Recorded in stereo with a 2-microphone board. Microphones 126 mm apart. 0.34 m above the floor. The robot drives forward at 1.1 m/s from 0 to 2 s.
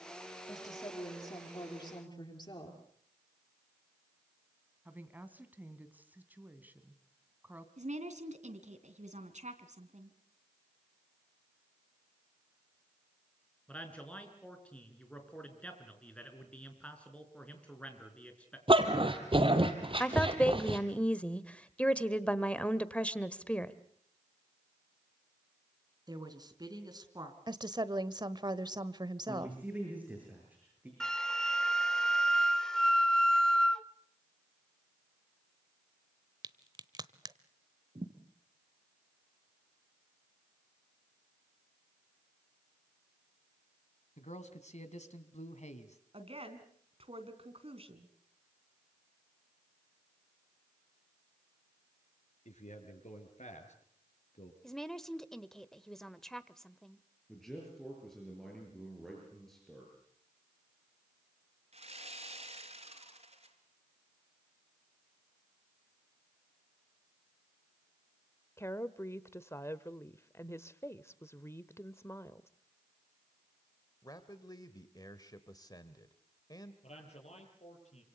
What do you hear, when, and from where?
0.5 s a woman speaking: 30° left (ahead or behind), 8 m; by 2.8 s 35° left (ahead or behind), 6.5 m
4.8 s a woman speaking: 15° right (ahead or behind), 2 m
7.8 s a woman speaking: 70° right (ahead or behind), 3 m
13.7 s a man speaking: 10° left (ahead or behind), 5 m
18.7 s a dog barking: 45° right (ahead or behind), 2.5 m
20.0 s a woman speaking: 10° left (ahead or behind), 1.4 m
26.1 s a woman speaking: 30° right (ahead or behind), 3.5 m
27.5 s a woman speaking: 35° right (ahead or behind), 1.2 m
29.3 s a man speaking: 10° right (ahead or behind), 7 m
31.0 s a flute: 5° left (ahead or behind), 0.6 m
36.4 s a crack: 35° right (ahead or behind), 1.1 m
38.0 s a thud: 50° right (ahead or behind), 3.5 m
44.2 s a man speaking: 65° left (ahead or behind), 2.5 m
46.1 s a woman speaking: 50° right (ahead or behind), 3.5 m
52.5 s a man speaking: 70° left (ahead or behind), 6 m
54.6 s a woman speaking: 5° left (ahead or behind), 1.0 m
57.3 s a man speaking: centre (ahead or behind), 6.5 m
61.7 s sawing: 60° right (ahead or behind), 4 m
68.6 s a woman speaking: 20° left (ahead or behind), 0.9 m
74.0 s a man speaking: 30° left (ahead or behind), 1.5 m
76.8 s a man speaking: 55° left (ahead or behind), 8.5 m